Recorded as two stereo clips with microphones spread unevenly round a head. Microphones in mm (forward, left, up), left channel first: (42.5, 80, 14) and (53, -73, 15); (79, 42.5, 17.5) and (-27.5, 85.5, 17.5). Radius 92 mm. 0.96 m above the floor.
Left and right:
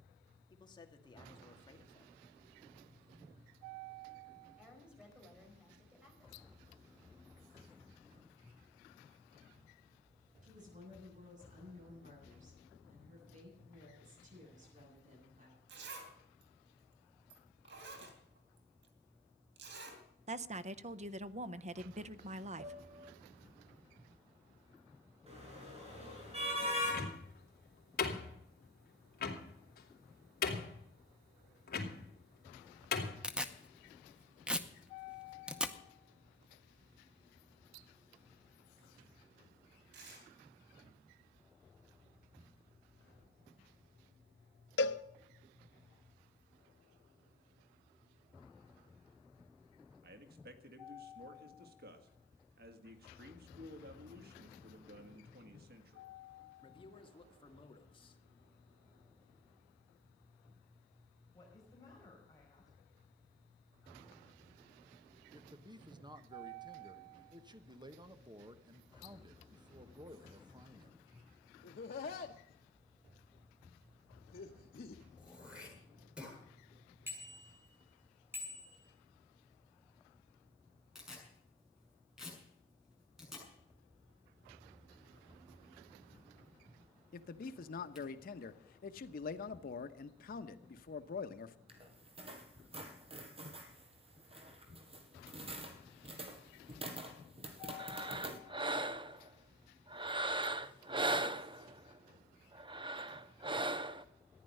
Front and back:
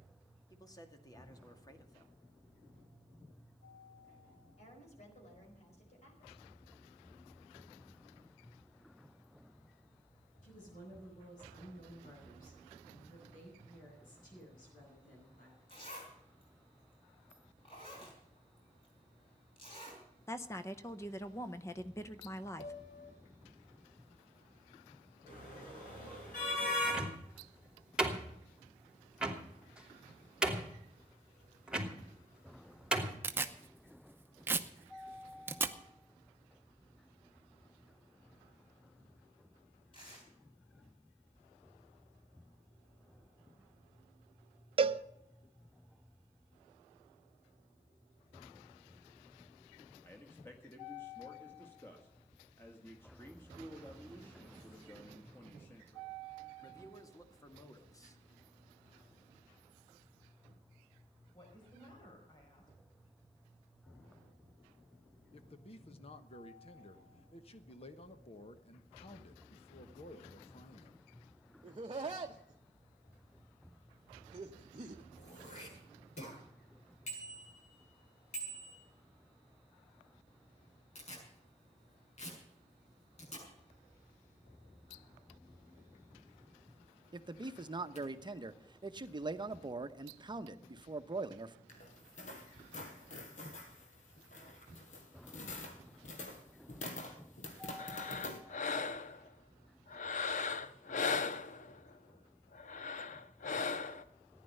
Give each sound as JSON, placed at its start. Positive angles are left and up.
{"t": 0.5, "sound": "a man speaking", "azimuth_deg": 35, "distance_m": 2.0}
{"t": 4.6, "sound": "a woman speaking", "azimuth_deg": -5, "distance_m": 5.5}
{"t": 10.4, "sound": "a woman speaking", "azimuth_deg": -50, "distance_m": 9.5}
{"t": 15.7, "sound": "a zipper", "azimuth_deg": -85, "distance_m": 2.5}
{"t": 20.3, "sound": "a woman speaking", "azimuth_deg": -80, "distance_m": 0.6}
{"t": 22.6, "sound": "a piano", "azimuth_deg": -60, "distance_m": 1.3}
{"t": 25.3, "sound": "a car horn", "azimuth_deg": -35, "distance_m": 7.0}
{"t": 26.9, "sound": "a cupboard door", "azimuth_deg": 75, "distance_m": 3.0}
{"t": 33.2, "sound": "tearing paper", "azimuth_deg": -160, "distance_m": 0.8}
{"t": 39.9, "sound": "tearing paper", "azimuth_deg": -85, "distance_m": 4.5}
{"t": 44.8, "sound": "a cowbell", "azimuth_deg": 115, "distance_m": 0.8}
{"t": 50.0, "sound": "a man speaking", "azimuth_deg": -100, "distance_m": 1.6}
{"t": 56.6, "sound": "a man speaking", "azimuth_deg": 35, "distance_m": 2.0}
{"t": 61.3, "sound": "a woman speaking", "azimuth_deg": 30, "distance_m": 4.0}
{"t": 65.3, "sound": "a man speaking", "azimuth_deg": -30, "distance_m": 1.1}
{"t": 71.6, "sound": "laughter", "azimuth_deg": 120, "distance_m": 0.9}
{"t": 75.2, "sound": "throat clearing", "azimuth_deg": -5, "distance_m": 9.0}
{"t": 77.1, "sound": "a bicycle bell", "azimuth_deg": -10, "distance_m": 6.5}
{"t": 81.0, "sound": "tearing paper", "azimuth_deg": 0, "distance_m": 7.5}
{"t": 87.1, "sound": "a man speaking", "azimuth_deg": 115, "distance_m": 1.0}
{"t": 91.7, "sound": "a squeak", "azimuth_deg": -40, "distance_m": 2.0}
{"t": 97.8, "sound": "breathing", "azimuth_deg": -30, "distance_m": 0.6}